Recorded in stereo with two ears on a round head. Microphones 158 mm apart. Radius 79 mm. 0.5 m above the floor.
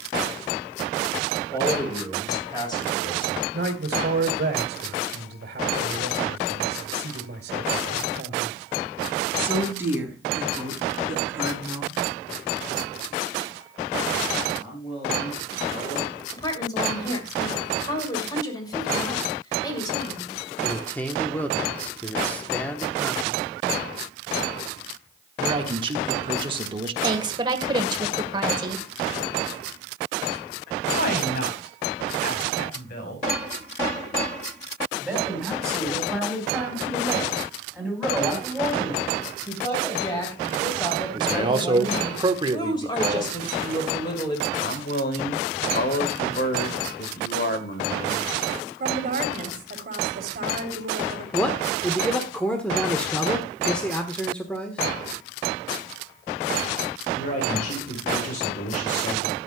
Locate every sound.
1.5 s a man speaking: 20° left (ahead or behind), 4.5 m; by 3.4 s 30° left (ahead or behind), 5.5 m
3.5 s a man speaking: 65° right (ahead or behind), 1.9 m
9.4 s a woman speaking: 15° right (ahead or behind), 3.5 m
14.6 s a man speaking: 30° left (ahead or behind), 8.5 m
16.3 s a woman speaking: 25° left (ahead or behind), 2.5 m
20.6 s a man speaking: 10° left (ahead or behind), 1.0 m
25.4 s a man speaking: 30° right (ahead or behind), 1.2 m
27.0 s a woman speaking: 25° right (ahead or behind), 1.5 m
30.9 s a woman speaking: 55° left (ahead or behind), 4 m
35.0 s a man speaking: centre (ahead or behind), 4 m
39.5 s a woman speaking: 15° left (ahead or behind), 3 m
41.1 s a man speaking: 30° right (ahead or behind), 1.0 m
42.5 s a woman speaking: 25° left (ahead or behind), 2.0 m
44.6 s a man speaking: 55° left (ahead or behind), 1.7 m
48.8 s a woman speaking: 55° right (ahead or behind), 3 m
51.3 s a man speaking: 10° left (ahead or behind), 1.3 m
57.2 s a man speaking: 45° left (ahead or behind), 2 m